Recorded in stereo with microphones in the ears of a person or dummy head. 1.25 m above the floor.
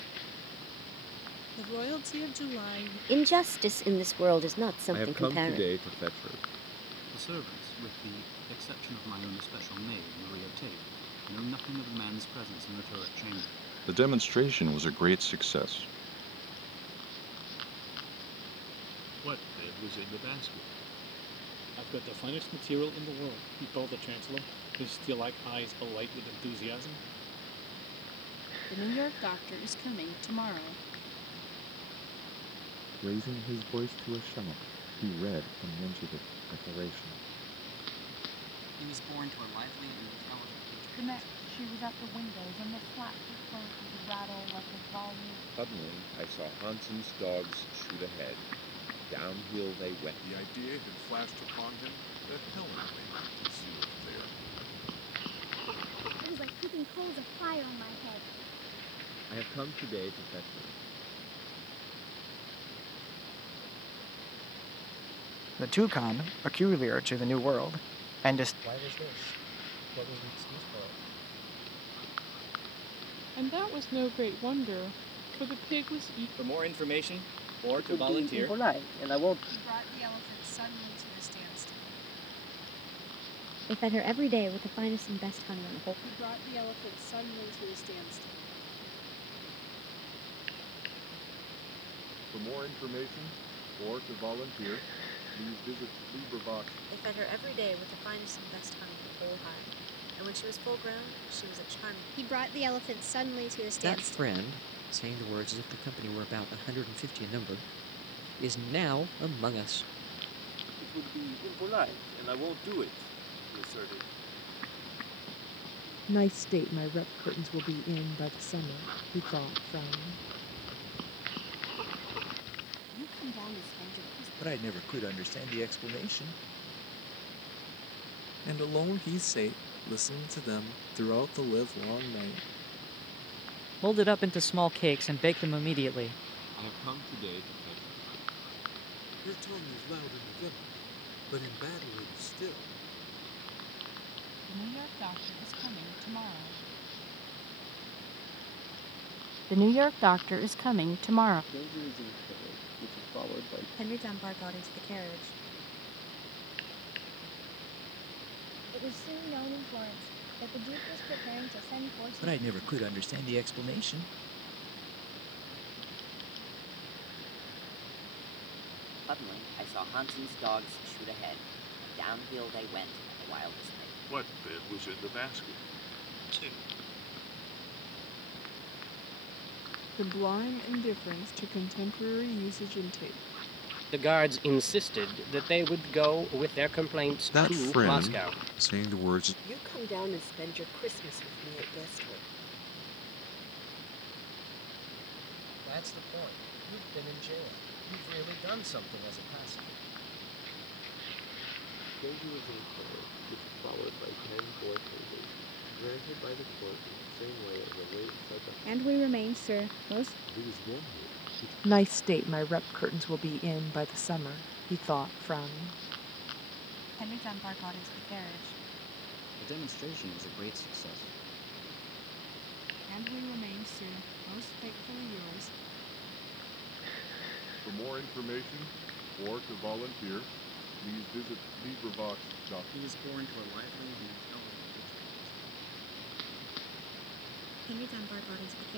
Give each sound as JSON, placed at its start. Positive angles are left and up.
{"t": 1.6, "sound": "a woman speaking", "side_deg": 30}
{"t": 3.1, "sound": "a woman speaking", "side_deg": -20}
{"t": 4.9, "sound": "a man speaking", "side_deg": -15}
{"t": 7.1, "sound": "a man speaking", "side_deg": -25}
{"t": 13.9, "sound": "a man speaking", "side_deg": -30}
{"t": 19.2, "sound": "a man speaking", "side_deg": -30}
{"t": 21.8, "sound": "a man speaking", "side_deg": -40}
{"t": 28.7, "sound": "a woman speaking", "side_deg": 50}
{"t": 33.0, "sound": "a man speaking", "side_deg": -15}
{"t": 38.8, "sound": "a man speaking", "side_deg": -65}
{"t": 41.0, "sound": "a woman speaking", "side_deg": 0}
{"t": 45.6, "sound": "a man speaking", "side_deg": -20}
{"t": 50.2, "sound": "a man speaking", "side_deg": 65}
{"t": 56.2, "sound": "a woman speaking", "side_deg": -80}
{"t": 59.3, "sound": "a man speaking", "side_deg": -10}
{"t": 65.6, "sound": "a man speaking", "side_deg": 5}
{"t": 68.6, "sound": "a man speaking", "side_deg": -50}
{"t": 73.4, "sound": "a woman speaking", "side_deg": -30}
{"t": 76.4, "sound": "a man speaking", "side_deg": -45}
{"t": 77.8, "sound": "a man speaking", "side_deg": 15}
{"t": 79.5, "sound": "a woman speaking", "side_deg": -85}
{"t": 83.7, "sound": "a woman speaking", "side_deg": -20}
{"t": 86.0, "sound": "a woman speaking", "side_deg": 65}
{"t": 92.3, "sound": "a man speaking", "side_deg": -15}
{"t": 96.9, "sound": "a woman speaking", "side_deg": -85}
{"t": 102.2, "sound": "a woman speaking", "side_deg": -45}
{"t": 103.8, "sound": "a man speaking", "side_deg": -65}
{"t": 110.8, "sound": "a man speaking", "side_deg": -45}
{"t": 116.1, "sound": "a woman speaking", "side_deg": 55}
{"t": 122.9, "sound": "a woman speaking", "side_deg": 15}
{"t": 124.4, "sound": "a man speaking", "side_deg": 10}
{"t": 128.4, "sound": "a man speaking", "side_deg": 65}
{"t": 133.8, "sound": "a man speaking", "side_deg": 0}
{"t": 136.6, "sound": "a man speaking", "side_deg": -35}
{"t": 139.2, "sound": "a man speaking", "side_deg": 80}
{"t": 144.5, "sound": "a woman speaking", "side_deg": -40}
{"t": 149.5, "sound": "a woman speaking", "side_deg": -20}
{"t": 151.5, "sound": "a man speaking", "side_deg": 30}
{"t": 153.8, "sound": "a woman speaking", "side_deg": 10}
{"t": 158.7, "sound": "a woman speaking", "side_deg": -55}
{"t": 162.2, "sound": "a man speaking", "side_deg": -70}
{"t": 169.1, "sound": "a man speaking", "side_deg": -35}
{"t": 174.1, "sound": "a man speaking", "side_deg": 5}
{"t": 176.3, "sound": "a man speaking", "side_deg": -55}
{"t": 180.0, "sound": "a woman speaking", "side_deg": 50}
{"t": 183.9, "sound": "a man speaking", "side_deg": -5}
{"t": 187.3, "sound": "a man speaking", "side_deg": 80}
{"t": 189.4, "sound": "a woman speaking", "side_deg": 10}
{"t": 195.7, "sound": "a man speaking", "side_deg": -80}
{"t": 202.0, "sound": "a man speaking", "side_deg": 65}
{"t": 208.7, "sound": "a woman speaking", "side_deg": -50}
{"t": 210.3, "sound": "a man speaking", "side_deg": 55}
{"t": 211.6, "sound": "a woman speaking", "side_deg": 10}
{"t": 217.0, "sound": "a woman speaking", "side_deg": 10}
{"t": 219.4, "sound": "a man speaking", "side_deg": 15}
{"t": 222.9, "sound": "a woman speaking", "side_deg": -45}
{"t": 227.7, "sound": "a man speaking", "side_deg": 10}
{"t": 232.7, "sound": "a man speaking", "side_deg": -60}
{"t": 237.7, "sound": "a woman speaking", "side_deg": -50}